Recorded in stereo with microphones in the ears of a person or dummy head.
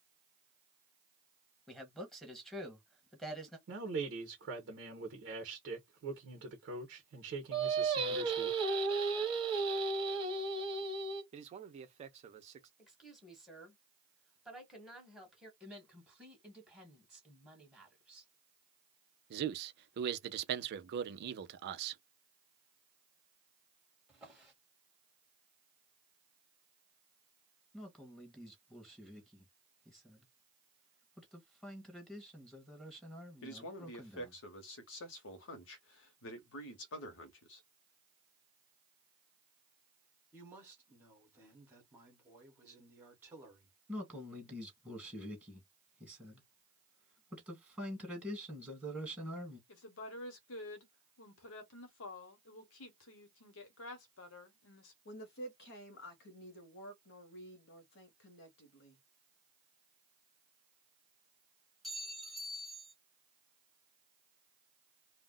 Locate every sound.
1.7 s a man speaking: 10° left (ahead or behind), 1.4 m
3.7 s a man speaking: 50° right (ahead or behind), 0.8 m
7.5 s singing: 30° right (ahead or behind), 1.2 m
11.3 s a man speaking: 30° right (ahead or behind), 0.5 m
12.8 s a woman speaking: 5° left (ahead or behind), 1.3 m
15.6 s a woman speaking: 5° left (ahead or behind), 1.4 m
19.3 s a man speaking: 55° right (ahead or behind), 0.6 m
24.1 s a drawer: centre (ahead or behind), 1.4 m
27.7 s a man speaking: 10° left (ahead or behind), 1.4 m
33.4 s a man speaking: 65° left (ahead or behind), 0.9 m
40.3 s a man speaking: 15° right (ahead or behind), 0.8 m
43.9 s a man speaking: 5° left (ahead or behind), 1.4 m
49.7 s a woman speaking: 75° left (ahead or behind), 1.0 m
55.0 s a woman speaking: 50° left (ahead or behind), 0.9 m
61.8 s a clink: 10° left (ahead or behind), 0.8 m